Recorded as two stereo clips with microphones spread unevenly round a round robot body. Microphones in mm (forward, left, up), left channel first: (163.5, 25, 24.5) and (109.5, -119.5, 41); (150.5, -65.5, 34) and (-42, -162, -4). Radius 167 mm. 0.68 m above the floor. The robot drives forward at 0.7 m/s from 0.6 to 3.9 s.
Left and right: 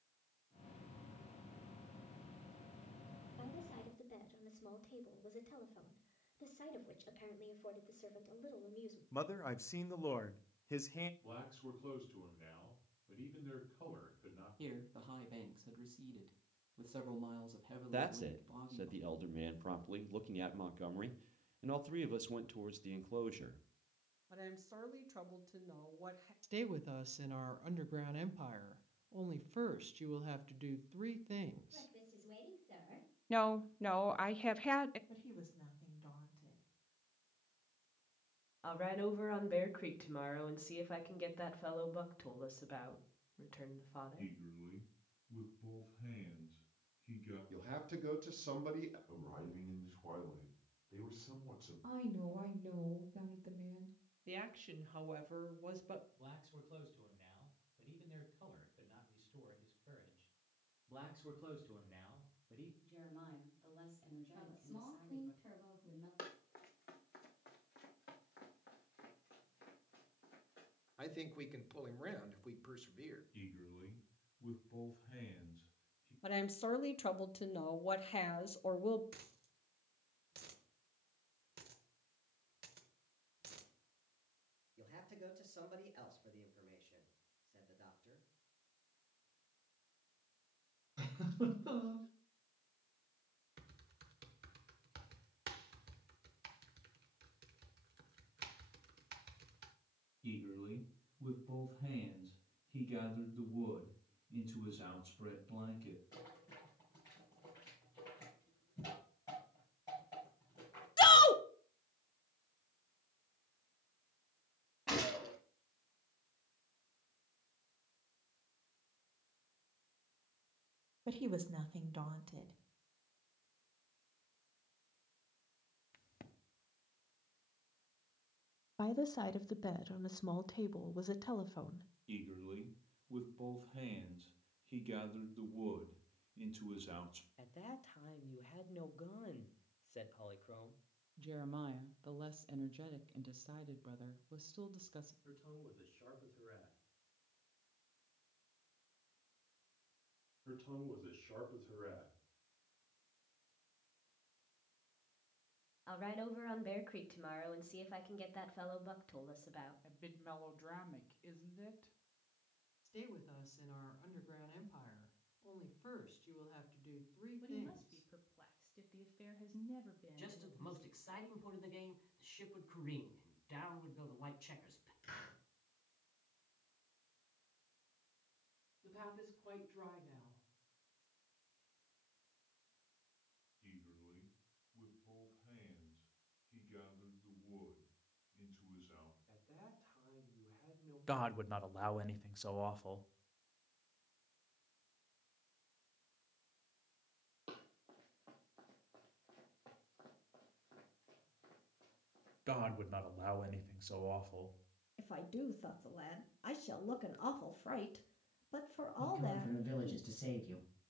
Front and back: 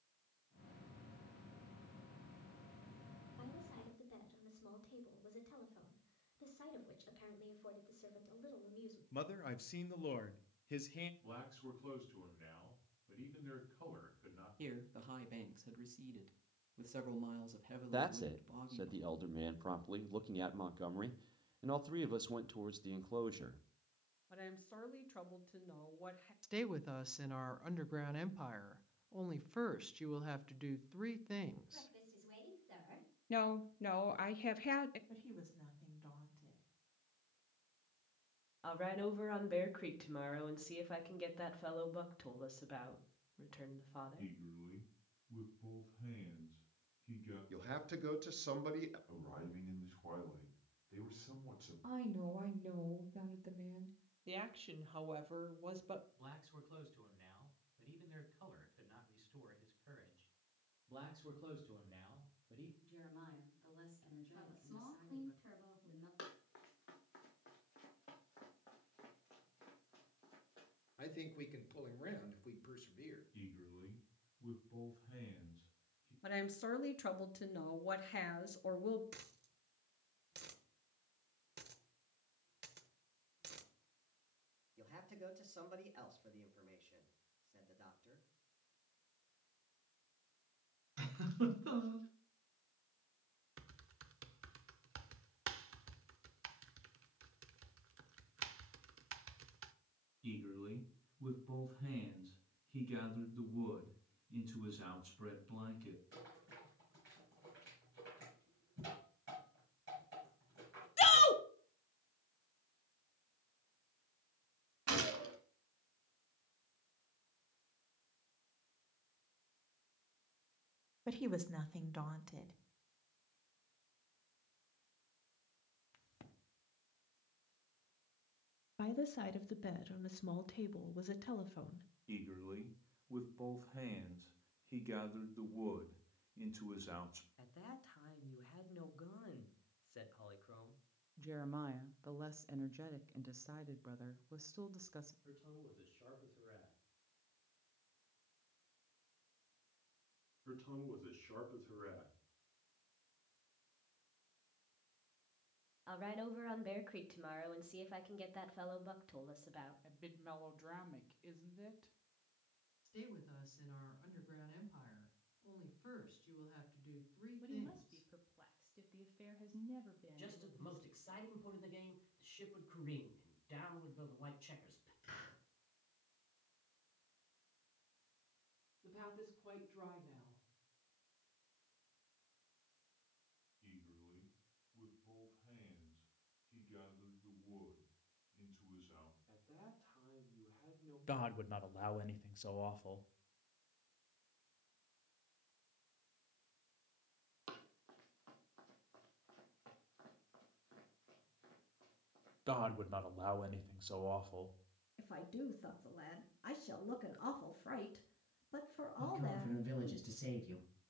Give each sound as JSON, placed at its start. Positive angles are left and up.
{"t": 3.4, "sound": "a woman speaking", "azimuth_deg": 40, "distance_m": 2.0}
{"t": 9.1, "sound": "a man speaking", "azimuth_deg": 25, "distance_m": 0.5}
{"t": 11.2, "sound": "a man speaking", "azimuth_deg": 150, "distance_m": 4.5}
{"t": 14.6, "sound": "a man speaking", "azimuth_deg": -165, "distance_m": 0.8}
{"t": 17.9, "sound": "a man speaking", "azimuth_deg": -100, "distance_m": 0.6}
{"t": 24.3, "sound": "a woman speaking", "azimuth_deg": -75, "distance_m": 1.0}
{"t": 26.4, "sound": "a woman speaking", "azimuth_deg": -80, "distance_m": 0.7}
{"t": 31.7, "sound": "a woman speaking", "azimuth_deg": -175, "distance_m": 3.0}
{"t": 33.3, "sound": "a woman speaking", "azimuth_deg": 0, "distance_m": 0.5}
{"t": 35.1, "sound": "a woman speaking", "azimuth_deg": 115, "distance_m": 1.6}
{"t": 38.6, "sound": "a woman speaking", "azimuth_deg": 130, "distance_m": 0.9}
{"t": 44.2, "sound": "a man speaking", "azimuth_deg": 110, "distance_m": 4.0}
{"t": 47.5, "sound": "a man speaking", "azimuth_deg": -150, "distance_m": 0.8}
{"t": 49.1, "sound": "a man speaking", "azimuth_deg": 175, "distance_m": 2.5}
{"t": 51.8, "sound": "a woman speaking", "azimuth_deg": -130, "distance_m": 1.5}
{"t": 54.3, "sound": "a woman speaking", "azimuth_deg": -115, "distance_m": 0.9}
{"t": 56.2, "sound": "a man speaking", "azimuth_deg": -175, "distance_m": 3.5}
{"t": 60.9, "sound": "a man speaking", "azimuth_deg": 165, "distance_m": 1.3}
{"t": 62.8, "sound": "a woman speaking", "azimuth_deg": 165, "distance_m": 5.0}
{"t": 64.3, "sound": "a woman speaking", "azimuth_deg": 160, "distance_m": 2.5}
{"t": 66.2, "sound": "running footsteps", "azimuth_deg": 45, "distance_m": 2.0}
{"t": 71.0, "sound": "a man speaking", "azimuth_deg": -20, "distance_m": 1.5}
{"t": 73.3, "sound": "a man speaking", "azimuth_deg": 80, "distance_m": 2.5}
{"t": 76.2, "sound": "a woman speaking", "azimuth_deg": 55, "distance_m": 0.7}
{"t": 79.1, "sound": "a dropped coin", "azimuth_deg": -105, "distance_m": 1.0}
{"t": 84.8, "sound": "a man speaking", "azimuth_deg": -110, "distance_m": 1.8}
{"t": 91.0, "sound": "a giggle", "azimuth_deg": 170, "distance_m": 0.9}
{"t": 93.6, "sound": "typing on a keyboard", "azimuth_deg": -125, "distance_m": 0.7}
{"t": 100.2, "sound": "a man speaking", "azimuth_deg": 170, "distance_m": 4.5}
{"t": 106.1, "sound": "a rattle", "azimuth_deg": 150, "distance_m": 5.0}
{"t": 111.0, "sound": "a shout", "azimuth_deg": 85, "distance_m": 0.6}
{"t": 114.9, "sound": "a gunshot", "azimuth_deg": 160, "distance_m": 0.9}
{"t": 121.1, "sound": "a woman speaking", "azimuth_deg": -85, "distance_m": 0.9}
{"t": 125.9, "sound": "a crack", "azimuth_deg": 45, "distance_m": 0.7}
{"t": 128.8, "sound": "a woman speaking", "azimuth_deg": 35, "distance_m": 0.5}
{"t": 132.1, "sound": "a man speaking", "azimuth_deg": -100, "distance_m": 1.1}
{"t": 137.4, "sound": "a man speaking", "azimuth_deg": 35, "distance_m": 0.9}
{"t": 141.2, "sound": "a woman speaking", "azimuth_deg": -115, "distance_m": 0.5}
{"t": 145.2, "sound": "a man speaking", "azimuth_deg": 125, "distance_m": 3.0}
{"t": 150.4, "sound": "a man speaking", "azimuth_deg": 155, "distance_m": 4.5}
{"t": 155.9, "sound": "a woman speaking", "azimuth_deg": 140, "distance_m": 0.8}
{"t": 159.8, "sound": "a woman speaking", "azimuth_deg": 135, "distance_m": 0.6}
{"t": 162.8, "sound": "a woman speaking", "azimuth_deg": 25, "distance_m": 2.5}
{"t": 167.4, "sound": "a woman speaking", "azimuth_deg": 140, "distance_m": 0.7}
{"t": 170.2, "sound": "a man speaking", "azimuth_deg": 105, "distance_m": 3.0}
{"t": 175.0, "sound": "a hiss", "azimuth_deg": 95, "distance_m": 2.0}
{"t": 178.8, "sound": "a woman speaking", "azimuth_deg": 125, "distance_m": 4.5}
{"t": 183.6, "sound": "a man speaking", "azimuth_deg": 125, "distance_m": 4.5}
{"t": 189.3, "sound": "a man speaking", "azimuth_deg": 130, "distance_m": 4.5}
{"t": 191.1, "sound": "a man speaking", "azimuth_deg": -5, "distance_m": 0.5}
{"t": 197.5, "sound": "running footsteps", "azimuth_deg": -165, "distance_m": 1.2}
{"t": 202.5, "sound": "a man speaking", "azimuth_deg": -90, "distance_m": 1.1}
{"t": 205.0, "sound": "a woman speaking", "azimuth_deg": 75, "distance_m": 0.7}
{"t": 209.0, "sound": "a man speaking", "azimuth_deg": 150, "distance_m": 4.0}